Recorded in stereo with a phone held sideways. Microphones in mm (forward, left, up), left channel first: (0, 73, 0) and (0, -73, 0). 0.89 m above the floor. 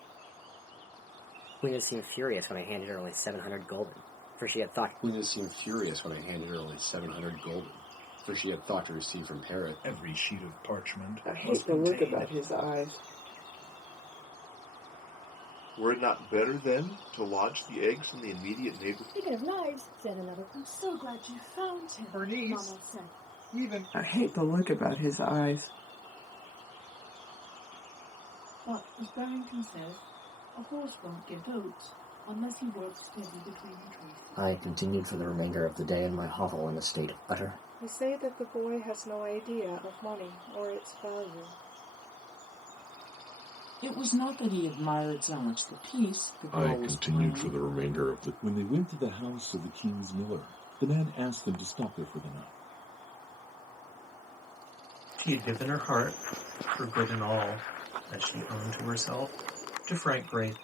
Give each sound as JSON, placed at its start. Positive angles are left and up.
{"t": 1.6, "sound": "a man speaking", "side_deg": 15, "distance_m": 0.5}
{"t": 5.0, "sound": "a man speaking", "side_deg": -30, "distance_m": 0.8}
{"t": 9.8, "sound": "a man speaking", "side_deg": 65, "distance_m": 0.8}
{"t": 11.2, "sound": "a woman speaking", "side_deg": -70, "distance_m": 1.7}
{"t": 15.8, "sound": "a man speaking", "side_deg": 60, "distance_m": 0.7}
{"t": 19.1, "sound": "a woman speaking", "side_deg": -50, "distance_m": 0.6}
{"t": 20.5, "sound": "a woman speaking", "side_deg": 0, "distance_m": 0.9}
{"t": 22.1, "sound": "a woman speaking", "side_deg": -25, "distance_m": 1.1}
{"t": 23.9, "sound": "a woman speaking", "side_deg": 15, "distance_m": 0.8}
{"t": 28.6, "sound": "a woman speaking", "side_deg": -70, "distance_m": 2.0}
{"t": 34.4, "sound": "a man speaking", "side_deg": -25, "distance_m": 0.6}
{"t": 37.8, "sound": "a woman speaking", "side_deg": -70, "distance_m": 1.5}
{"t": 43.8, "sound": "a woman speaking", "side_deg": 30, "distance_m": 1.0}
{"t": 46.5, "sound": "a man speaking", "side_deg": -5, "distance_m": 0.5}
{"t": 48.4, "sound": "a man speaking", "side_deg": -45, "distance_m": 0.6}
{"t": 55.2, "sound": "a man speaking", "side_deg": 20, "distance_m": 1.5}